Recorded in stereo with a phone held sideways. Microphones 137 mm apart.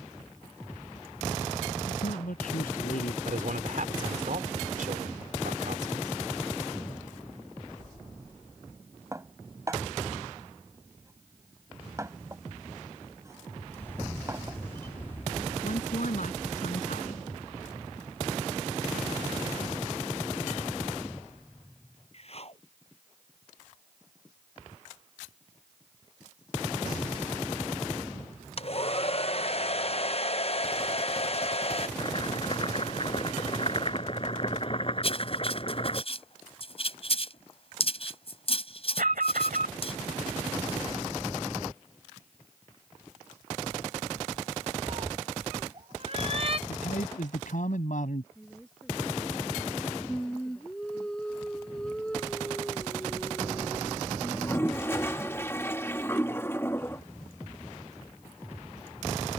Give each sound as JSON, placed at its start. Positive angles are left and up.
{"t": 1.9, "sound": "a man speaking", "side_deg": 85}
{"t": 3.2, "sound": "a man speaking", "side_deg": -75}
{"t": 9.1, "sound": "dishes clattering", "side_deg": -25}
{"t": 13.8, "sound": "a camera shutter", "side_deg": 15}
{"t": 15.6, "sound": "a woman speaking", "side_deg": 65}
{"t": 22.1, "sound": "a whoosh", "side_deg": 50}
{"t": 28.6, "sound": "a hair dryer", "side_deg": 45}
{"t": 32.0, "sound": "chopping", "side_deg": 40}
{"t": 35.0, "sound": "writing", "side_deg": 45}
{"t": 39.0, "sound": "an alarm", "side_deg": -85}
{"t": 44.9, "sound": "a cat meowing", "side_deg": -50}
{"t": 46.7, "sound": "a man speaking", "side_deg": 70}
{"t": 48.4, "sound": "a woman speaking", "side_deg": 5}
{"t": 50.1, "sound": "singing", "side_deg": 5}
{"t": 54.3, "sound": "a toilet flushing", "side_deg": 15}